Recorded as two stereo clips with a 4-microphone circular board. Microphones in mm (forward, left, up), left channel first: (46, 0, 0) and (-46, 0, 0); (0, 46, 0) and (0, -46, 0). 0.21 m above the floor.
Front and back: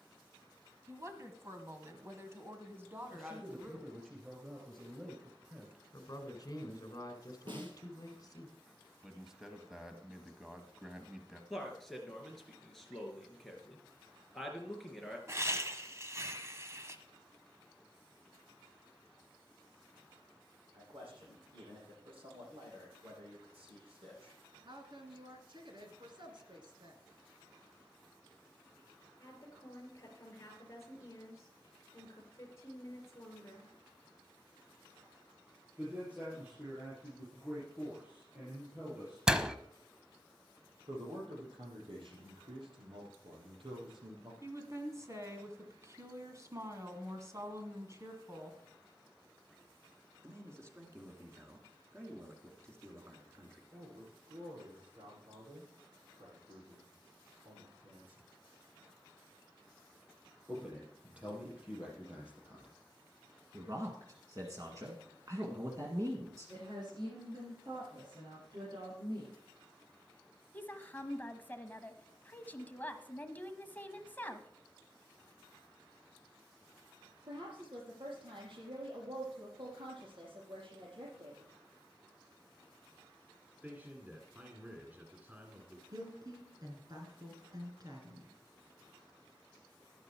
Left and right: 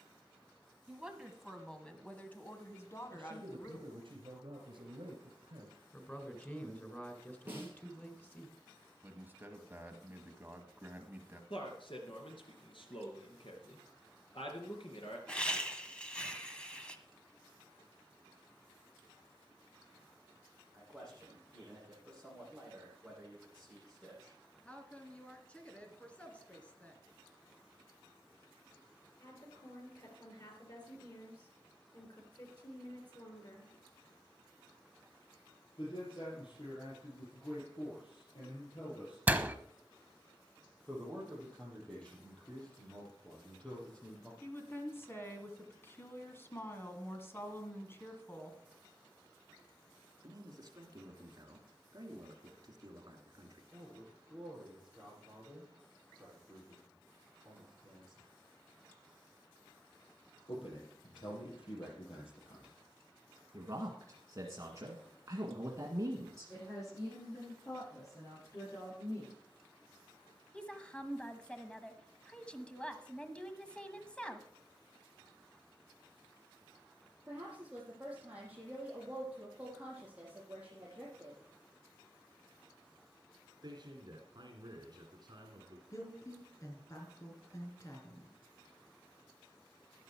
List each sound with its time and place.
0.9 s a woman speaking: 160° right, 1.6 m; by 4.0 s 110° left, 2 m
3.1 s a man speaking: 110° right, 2.5 m
5.9 s a man speaking: 30° left, 2 m
7.5 s a snare drum: 155° right, 3.5 m
9.0 s a man speaking: 105° right, 1.3 m
11.5 s a man speaking: 85° left, 3 m
15.3 s laughter: 160° left, 1.4 m
20.7 s a man speaking: 170° left, 9 m
24.6 s a woman speaking: 165° left, 2.0 m
29.2 s a woman speaking: 55° left, 4.5 m
35.8 s a man speaking: 110° left, 5.5 m
39.3 s a door slam: 115° right, 0.7 m
40.9 s a man speaking: 170° left, 6 m
44.4 s a woman speaking: 140° left, 2.0 m
50.2 s a man speaking: 130° right, 2.5 m
53.7 s a man speaking: straight behind, 8.5 m
60.5 s a man speaking: 105° left, 5 m
63.5 s a man speaking: 135° right, 1.8 m
66.5 s a woman speaking: 145° left, 7 m
70.5 s a woman speaking: 30° left, 1.1 m
77.3 s a woman speaking: 170° right, 6.5 m
83.6 s a man speaking: 110° right, 2 m
85.9 s a woman speaking: 140° left, 3 m